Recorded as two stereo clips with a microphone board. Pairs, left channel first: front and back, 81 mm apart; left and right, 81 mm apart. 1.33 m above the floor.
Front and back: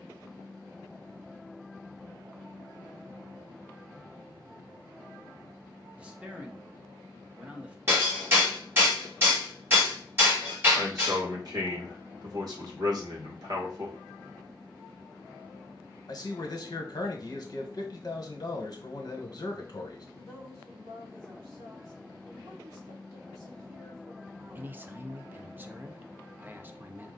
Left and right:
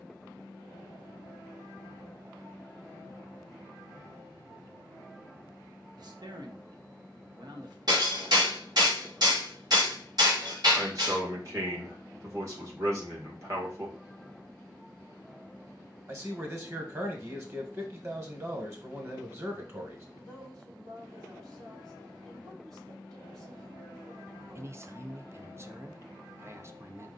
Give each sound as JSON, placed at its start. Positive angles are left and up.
{"t": 6.0, "sound": "a man speaking", "azimuth_deg": -105, "distance_m": 1.0}
{"t": 7.9, "sound": "hammering", "azimuth_deg": -120, "distance_m": 2.0}
{"t": 10.8, "sound": "a man speaking", "azimuth_deg": -140, "distance_m": 2.0}
{"t": 16.1, "sound": "a man speaking", "azimuth_deg": -35, "distance_m": 1.4}
{"t": 20.1, "sound": "a woman speaking", "azimuth_deg": -130, "distance_m": 3.0}
{"t": 24.6, "sound": "a man speaking", "azimuth_deg": -130, "distance_m": 0.6}